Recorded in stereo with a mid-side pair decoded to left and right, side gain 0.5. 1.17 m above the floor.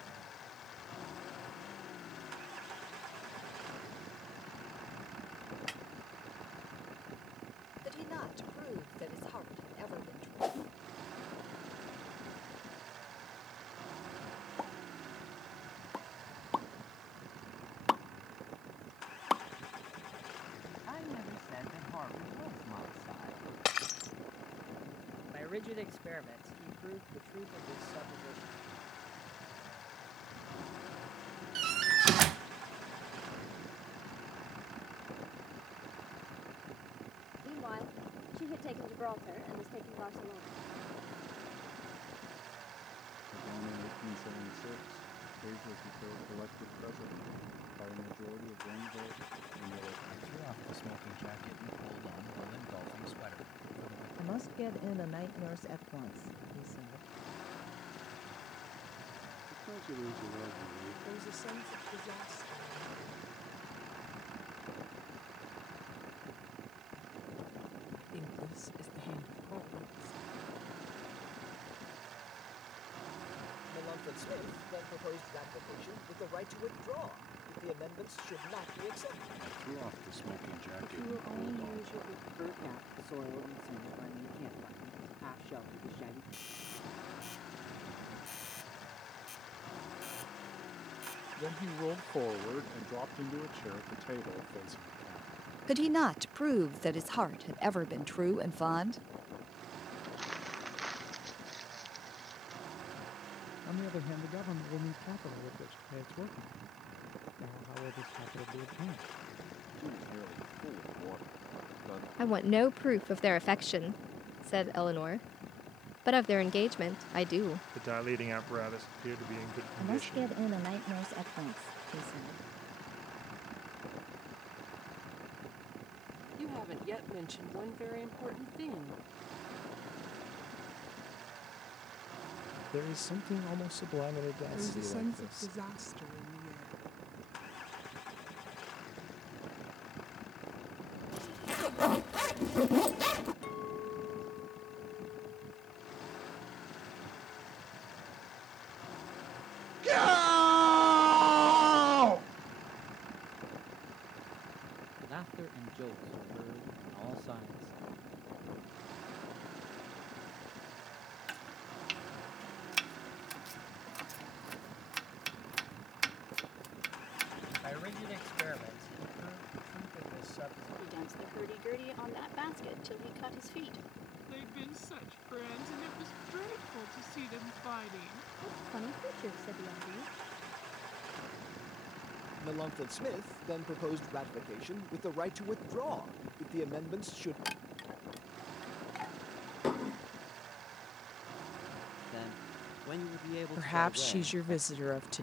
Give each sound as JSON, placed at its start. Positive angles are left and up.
{"t": 5.7, "sound": "a snare drum", "azimuth_deg": 5}
{"t": 7.8, "sound": "a woman speaking", "azimuth_deg": 45}
{"t": 10.4, "sound": "a whoosh", "azimuth_deg": 25}
{"t": 14.6, "sound": "a pop", "azimuth_deg": 25}
{"t": 20.9, "sound": "a woman speaking", "azimuth_deg": 35}
{"t": 23.6, "sound": "breaking glass", "azimuth_deg": 65}
{"t": 25.3, "sound": "a man speaking", "azimuth_deg": -10}
{"t": 31.6, "sound": "a door slam", "azimuth_deg": -65}
{"t": 37.4, "sound": "a woman speaking", "azimuth_deg": 30}
{"t": 43.3, "sound": "a man speaking", "azimuth_deg": 50}
{"t": 50.1, "sound": "a man speaking", "azimuth_deg": 60}
{"t": 54.2, "sound": "a woman speaking", "azimuth_deg": 60}
{"t": 59.5, "sound": "a man speaking", "azimuth_deg": -25}
{"t": 61.0, "sound": "a woman speaking", "azimuth_deg": 60}
{"t": 68.0, "sound": "a woman speaking", "azimuth_deg": 30}
{"t": 73.7, "sound": "a man speaking", "azimuth_deg": 55}
{"t": 79.4, "sound": "a man speaking", "azimuth_deg": -30}
{"t": 80.8, "sound": "a woman speaking", "azimuth_deg": -30}
{"t": 82.2, "sound": "a man speaking", "azimuth_deg": 45}
{"t": 86.3, "sound": "a doorbell", "azimuth_deg": 35}
{"t": 91.4, "sound": "a man speaking", "azimuth_deg": 20}
{"t": 95.7, "sound": "a woman speaking", "azimuth_deg": -5}
{"t": 100.0, "sound": "crumpling", "azimuth_deg": -10}
{"t": 103.7, "sound": "a man speaking", "azimuth_deg": 70}
{"t": 109.8, "sound": "a man speaking", "azimuth_deg": 55}
{"t": 112.2, "sound": "a woman speaking", "azimuth_deg": 50}
{"t": 117.8, "sound": "a man speaking", "azimuth_deg": -45}
{"t": 119.8, "sound": "a woman speaking", "azimuth_deg": -65}
{"t": 126.4, "sound": "a woman speaking", "azimuth_deg": -30}
{"t": 132.7, "sound": "a man speaking", "azimuth_deg": 60}
{"t": 134.6, "sound": "a woman speaking", "azimuth_deg": -15}
{"t": 141.1, "sound": "a zipper", "azimuth_deg": 30}
{"t": 143.4, "sound": "a clink", "azimuth_deg": 65}
{"t": 149.8, "sound": "a scream", "azimuth_deg": -55}
{"t": 155.1, "sound": "a man speaking", "azimuth_deg": -50}
{"t": 161.3, "sound": "chopping", "azimuth_deg": -30}
{"t": 167.6, "sound": "a man speaking", "azimuth_deg": 30}
{"t": 170.8, "sound": "a woman speaking", "azimuth_deg": 70}
{"t": 174.3, "sound": "a woman speaking", "azimuth_deg": 60}
{"t": 178.4, "sound": "a woman speaking", "azimuth_deg": 20}
{"t": 182.4, "sound": "a man speaking", "azimuth_deg": 10}
{"t": 187.4, "sound": "a chime", "azimuth_deg": 15}
{"t": 189.6, "sound": "dishes clattering", "azimuth_deg": 30}
{"t": 192.1, "sound": "a man speaking", "azimuth_deg": 65}
{"t": 193.6, "sound": "a woman speaking", "azimuth_deg": 25}